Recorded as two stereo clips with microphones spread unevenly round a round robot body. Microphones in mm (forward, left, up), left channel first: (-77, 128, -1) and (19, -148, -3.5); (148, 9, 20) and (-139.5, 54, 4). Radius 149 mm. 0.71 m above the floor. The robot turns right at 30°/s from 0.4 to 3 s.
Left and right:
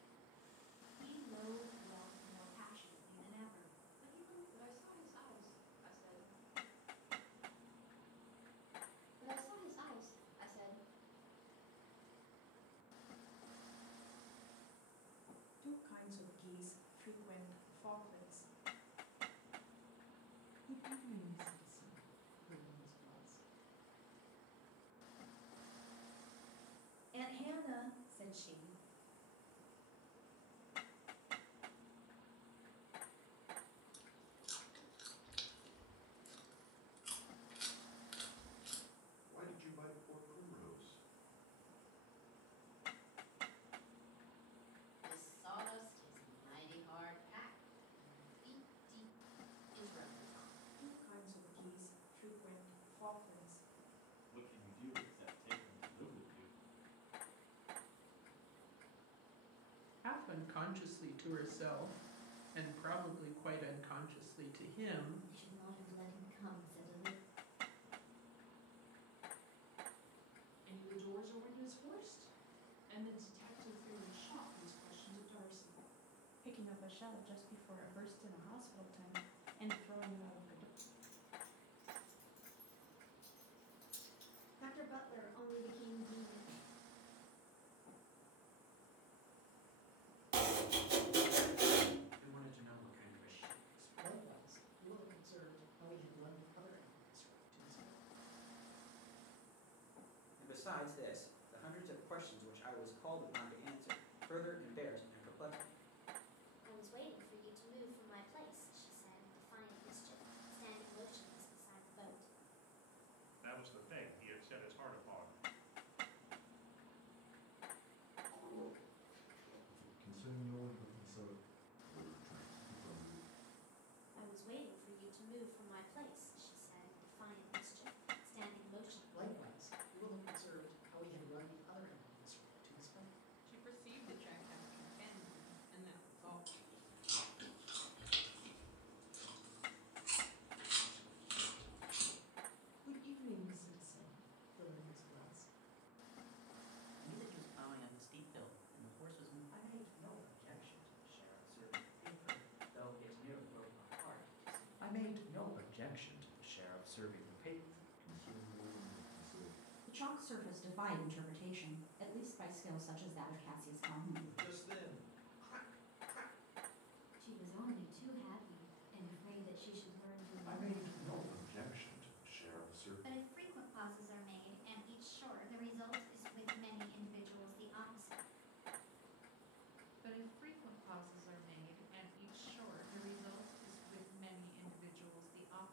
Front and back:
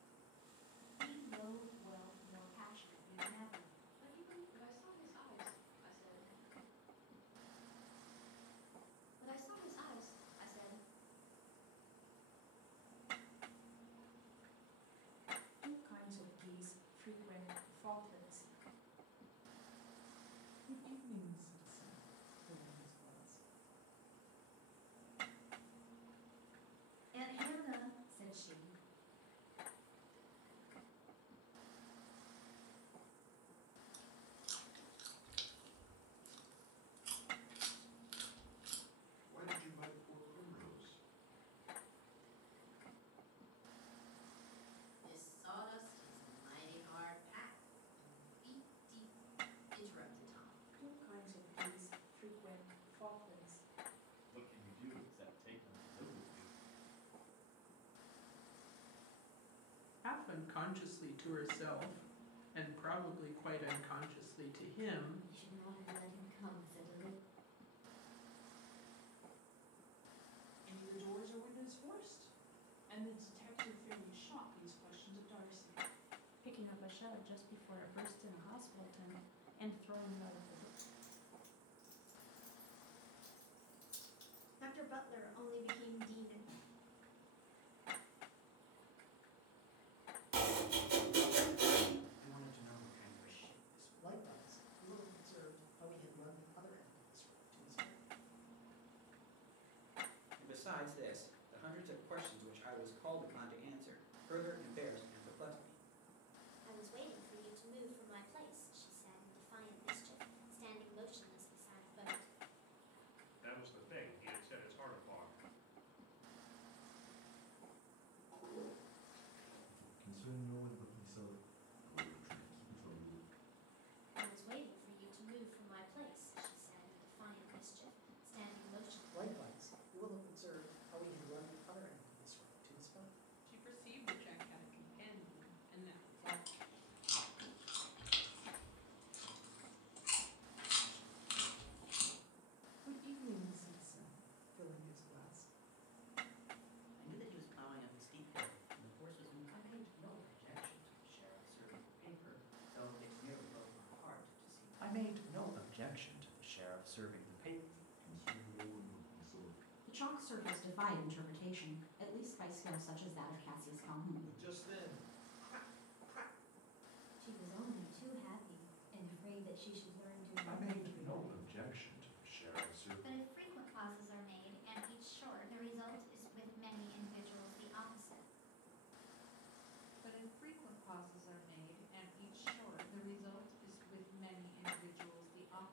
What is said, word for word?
No wealth, no passion, you never. But even, but I saw his eyes, I said. But I saw his eyes, I said. Two kinds of geese frequent Falklands. Good evening, citizen. Aunt Hannah, said she. Why did you buy four primrose? This sawdust is mighty hard packed, feet deep, interrupted Tom. Two kinds of geese frequent Falklands. What can you do except take them to live with you? Half unconsciously to herself, and probably quite unconsciously to him. You should not have let him come, said Lily. And the doors or windows forced? And the detective fairly shocked these questions of Darcy. Picking up a shell just before it burst in a hospital tent and throwing it out of the door. Doctor Butler only became dean. We wanted to know what kind of a shape it was. Likewise, we were concerned how we had run the other animals to his bed. And besides this, the hundreds of questions which I was called upon to answer further embarrassed and perplexed me. I was waiting for you to move from my place, she said, in defiant mischief, standing motionless beside the boat. That was the thing he had set his heart upon. Concerning your looking so I was waiting for you to move from my place, she said, in defiant mischief, standing motionless. Likewise, we were concerned how we had run the other animals to his bed. She perceived the check as a companion, and that was Good evening, citizen, filling his glass. I knew that he was plowing up a steep hill, and the horse was in I made no objection to the sheriff's search of paper, though it nearly broke my heart to see. I made no objection to the sheriff serving the paper. The chalk surface defied interpretation, at least by skill such as that of Cassius Calhoun. Just then, crack, crack. She was only too happy and afraid that she should learn to... I made no objection to the sheriff serving. But if frequent pauses are made, and each short, the result is with many individuals the opposite. But if frequent pauses are made, and each short, the result is with many individuals the opposite.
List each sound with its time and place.
1.0 s a woman speaking: 30° right, 2 m; by 4.4 s 30° left, 2 m
4.5 s a woman speaking: 30° left, 2.0 m
9.2 s a woman speaking: straight ahead, 0.9 m
15.6 s a woman speaking: 140° left, 0.8 m
20.7 s a woman speaking: 65° left, 1.7 m
27.1 s a woman speaking: 140° right, 0.9 m
33.9 s chewing: 160° right, 0.5 m
39.3 s a man speaking: 40° left, 1.4 m
45.0 s a woman speaking: 35° left, 1.9 m
50.8 s a woman speaking: 95° left, 1.8 m
54.3 s a man speaking: 70° left, 1.7 m
60.0 s a woman speaking: 35° right, 0.6 m
65.3 s a woman speaking: 60° left, 0.9 m
70.7 s a woman speaking: 95° right, 1.3 m
76.4 s a woman speaking: 20° left, 0.7 m
80.8 s keys jangling: 40° left, 1.7 m
84.6 s a woman speaking: 30° left, 0.8 m
86.5 s a snare drum: 85° right, 1.0 m
90.3 s chopping: 130° right, 0.8 m
92.2 s a man speaking: 30° right, 1.0 m
94.0 s a man speaking: 50° right, 0.9 m
100.4 s a man speaking: straight behind, 0.7 m
106.7 s a woman speaking: 170° left, 0.7 m
113.4 s a man speaking: 60° right, 0.7 m
118.3 s a toilet flushing: 90° left, 1.5 m
119.7 s a man speaking: 40° left, 1.9 m
124.2 s a woman speaking: 125° right, 1.2 m
129.1 s a man speaking: 100° left, 0.8 m
133.5 s a woman speaking: 10° left, 0.6 m
136.5 s chewing: straight ahead, 0.7 m
142.8 s a woman speaking: 130° left, 0.6 m
147.0 s a man speaking: 50° right, 0.7 m
149.5 s a man speaking: 35° left, 1.2 m
154.8 s a man speaking: 150° left, 0.7 m
157.6 s a man speaking: 75° right, 0.7 m
159.9 s a woman speaking: 20° right, 0.6 m
164.2 s a man speaking: 165° left, 0.9 m
167.2 s a woman speaking: 80° left, 1.5 m
170.4 s a man speaking: 30° left, 1.4 m
173.0 s a woman speaking: 40° right, 1.0 m
180.0 s a woman speaking: 85° right, 0.6 m